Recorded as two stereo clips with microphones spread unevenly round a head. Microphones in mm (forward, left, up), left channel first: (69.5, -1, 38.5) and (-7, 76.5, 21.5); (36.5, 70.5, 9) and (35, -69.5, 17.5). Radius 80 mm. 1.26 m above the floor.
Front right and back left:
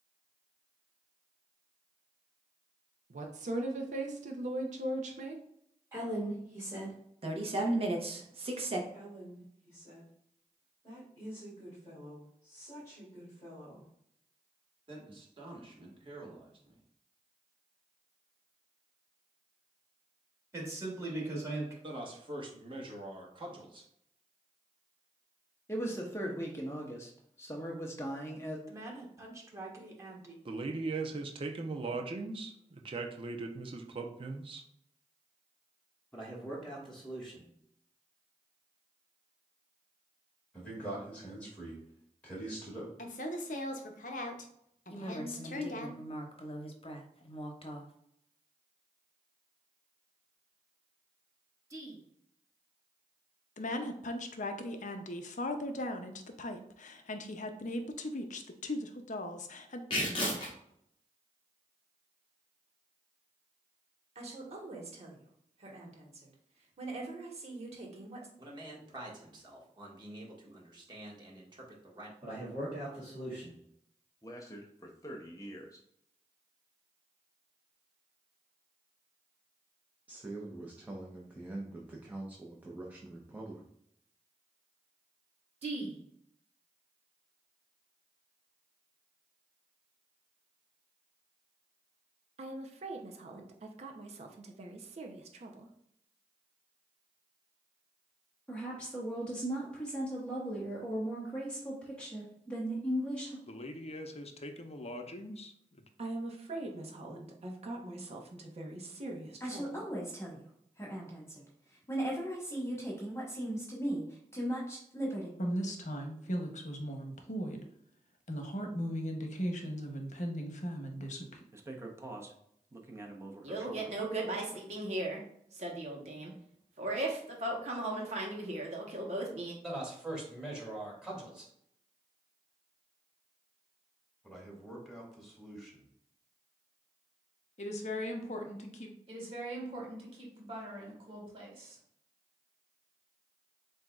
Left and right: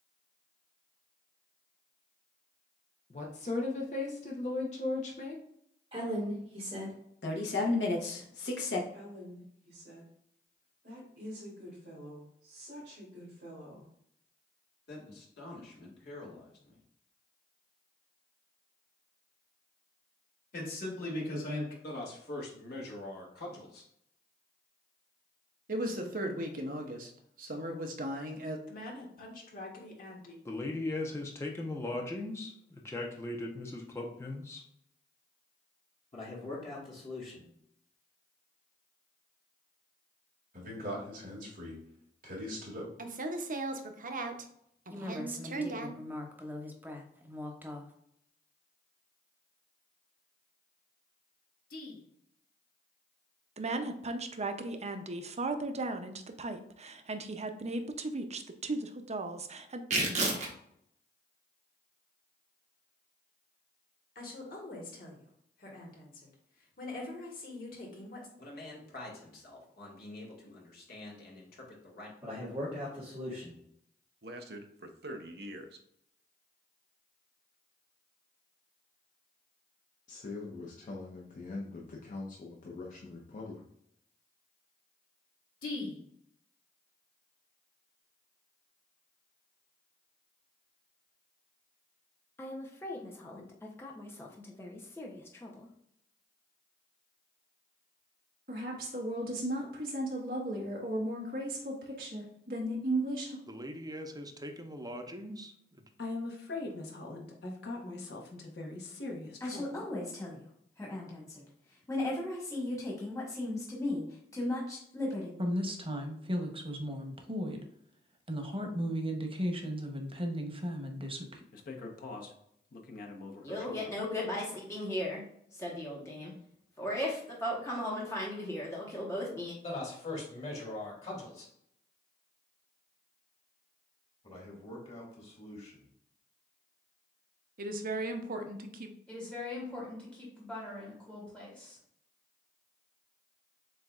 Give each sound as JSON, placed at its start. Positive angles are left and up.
{"t": 3.1, "sound": "a woman speaking", "azimuth_deg": 140, "distance_m": 0.7}
{"t": 5.9, "sound": "a woman speaking", "azimuth_deg": -150, "distance_m": 2.0}
{"t": 7.2, "sound": "a woman speaking", "azimuth_deg": 100, "distance_m": 1.1}
{"t": 8.9, "sound": "a woman speaking", "azimuth_deg": -115, "distance_m": 2.5}
{"t": 14.9, "sound": "a man speaking", "azimuth_deg": 95, "distance_m": 2.0}
{"t": 20.5, "sound": "a man speaking", "azimuth_deg": 70, "distance_m": 2.5}
{"t": 21.8, "sound": "a man speaking", "azimuth_deg": 90, "distance_m": 1.5}
{"t": 25.7, "sound": "a man speaking", "azimuth_deg": -115, "distance_m": 0.7}
{"t": 28.7, "sound": "a woman speaking", "azimuth_deg": 75, "distance_m": 1.5}
{"t": 30.4, "sound": "a man speaking", "azimuth_deg": 160, "distance_m": 0.7}
{"t": 36.1, "sound": "a man speaking", "azimuth_deg": 45, "distance_m": 1.1}
{"t": 40.5, "sound": "a man speaking", "azimuth_deg": -130, "distance_m": 2.0}
{"t": 43.0, "sound": "a woman speaking", "azimuth_deg": -60, "distance_m": 0.7}
{"t": 44.9, "sound": "a woman speaking", "azimuth_deg": -10, "distance_m": 0.9}
{"t": 51.7, "sound": "a woman speaking", "azimuth_deg": 75, "distance_m": 1.7}
{"t": 53.6, "sound": "a woman speaking", "azimuth_deg": -45, "distance_m": 0.5}
{"t": 59.9, "sound": "tearing paper", "azimuth_deg": -85, "distance_m": 0.9}
{"t": 64.2, "sound": "a woman speaking", "azimuth_deg": 120, "distance_m": 1.5}
{"t": 68.4, "sound": "a man speaking", "azimuth_deg": 90, "distance_m": 1.6}
{"t": 72.2, "sound": "a man speaking", "azimuth_deg": -165, "distance_m": 1.7}
{"t": 74.2, "sound": "a man speaking", "azimuth_deg": -115, "distance_m": 0.6}
{"t": 80.1, "sound": "a man speaking", "azimuth_deg": 55, "distance_m": 0.8}
{"t": 85.6, "sound": "a woman speaking", "azimuth_deg": 115, "distance_m": 1.3}
{"t": 92.4, "sound": "a woman speaking", "azimuth_deg": 165, "distance_m": 0.6}
{"t": 98.5, "sound": "a woman speaking", "azimuth_deg": -125, "distance_m": 1.4}
{"t": 103.5, "sound": "a man speaking", "azimuth_deg": -30, "distance_m": 0.6}
{"t": 106.0, "sound": "a woman speaking", "azimuth_deg": 110, "distance_m": 1.1}
{"t": 109.4, "sound": "a woman speaking", "azimuth_deg": 25, "distance_m": 1.2}
{"t": 115.4, "sound": "a woman speaking", "azimuth_deg": -35, "distance_m": 0.8}
{"t": 121.5, "sound": "a man speaking", "azimuth_deg": 70, "distance_m": 1.0}
{"t": 123.4, "sound": "a man speaking", "azimuth_deg": 165, "distance_m": 1.2}
{"t": 129.6, "sound": "a man speaking", "azimuth_deg": 55, "distance_m": 2.5}
{"t": 134.2, "sound": "a man speaking", "azimuth_deg": 45, "distance_m": 1.9}
{"t": 137.6, "sound": "a woman speaking", "azimuth_deg": -75, "distance_m": 0.7}
{"t": 139.1, "sound": "a woman speaking", "azimuth_deg": 170, "distance_m": 1.6}